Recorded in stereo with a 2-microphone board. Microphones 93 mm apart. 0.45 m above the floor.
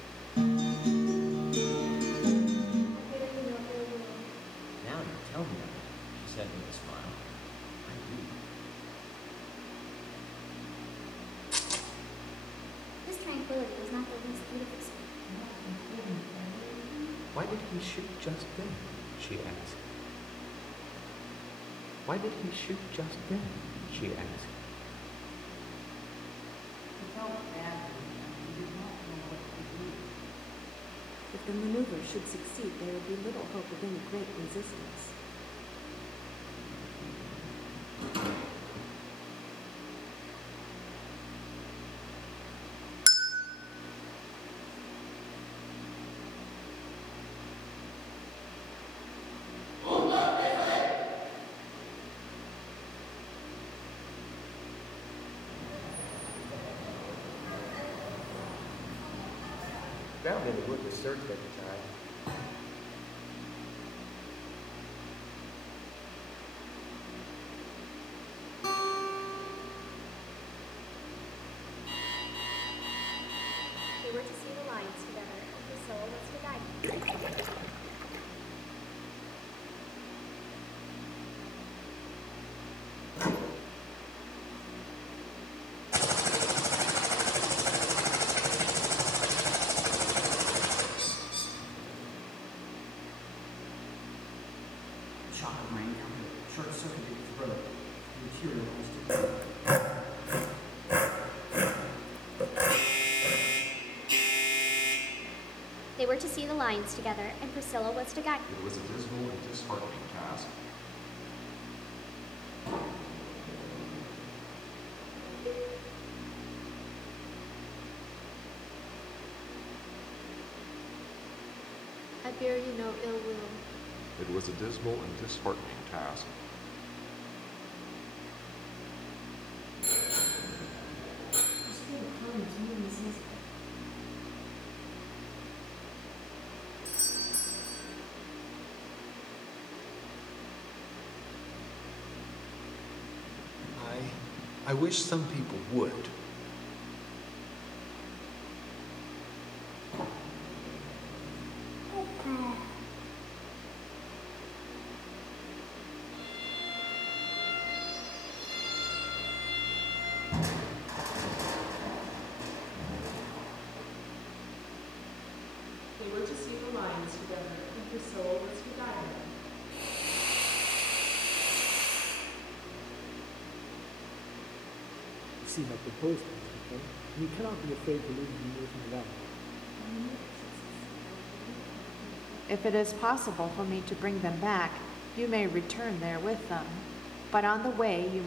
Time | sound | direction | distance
0.4 | a guitar | 65° right (ahead or behind) | 3.5 m
3.0 | a woman speaking | 20° right (ahead or behind) | 2.5 m
4.8 | a man speaking | 10° left (ahead or behind) | 2 m
11.5 | tearing paper | 5° left (ahead or behind) | 1.8 m
13.0 | a woman speaking | 35° right (ahead or behind) | 2 m
15.3 | a woman speaking | 75° right (ahead or behind) | 5.5 m
17.4 | a man speaking | centre (ahead or behind) | 1.9 m
22.1 | a man speaking | 15° left (ahead or behind) | 1.3 m
27.0 | a woman speaking | 20° left (ahead or behind) | 4 m
31.3 | a woman speaking | 15° left (ahead or behind) | 0.8 m
38.0 | a rattle | 70° right (ahead or behind) | 2.5 m
43.1 | a bell | 45° right (ahead or behind) | 0.7 m
49.8 | a shout | 55° right (ahead or behind) | 4 m
55.4 | laughter | 40° right (ahead or behind) | 7.5 m
60.1 | a man speaking | 30° left (ahead or behind) | 1.8 m
62.3 | a thud | 80° right | 5 m
68.6 | a guitar | 40° left (ahead or behind) | 2.5 m
71.9 | an alarm clock | 70° right (ahead or behind) | 7 m
74.0 | a woman speaking | 25° right (ahead or behind) | 1.2 m
76.8 | a splash | 35° right (ahead or behind) | 0.8 m
83.2 | a microwave | 25° left (ahead or behind) | 0.9 m
85.9 | typing on a keyboard | 35° right (ahead or behind) | 2.5 m
91.0 | a bird | 75° left (ahead or behind) | 3.5 m
95.3 | a man speaking | 25° right (ahead or behind) | 4.5 m
99.1 | sawing | 25° right (ahead or behind) | 1.8 m
102.7 | an alarm | 55° right (ahead or behind) | 4.5 m
106.0 | a woman speaking | 5° left (ahead or behind) | 0.9 m
108.5 | a man speaking | 5° left (ahead or behind) | 4 m
112.7 | a sliding door | 80° right | 9 m
115.5 | a cowbell | 70° right (ahead or behind) | 3 m
122.2 | a woman speaking | 5° right (ahead or behind) | 0.9 m
124.2 | a man speaking | 15° left (ahead or behind) | 0.8 m
129.8 | a bicycle bell | 80° right | 7.5 m
131.7 | a woman speaking | 75° right (ahead or behind) | 3.5 m
136.8 | a doorbell | 30° right (ahead or behind) | 3.5 m
143.8 | a man speaking | centre (ahead or behind) | 1.3 m
149.9 | a sliding door | 55° right (ahead or behind) | 5.5 m
151.9 | a child speaking | 30° right (ahead or behind) | 1.7 m
156.1 | a violin | 60° right (ahead or behind) | 4.5 m
160.3 | crushing | 35° right (ahead or behind) | 2 m
166.0 | a woman speaking | 50° right (ahead or behind) | 4.5 m
169.7 | a hiss | 70° right (ahead or behind) | 4 m
175.4 | a man speaking | 25° right (ahead or behind) | 0.8 m
179.6 | a woman speaking | 50° right (ahead or behind) | 5 m
182.5 | a woman speaking | 10° left (ahead or behind) | 0.7 m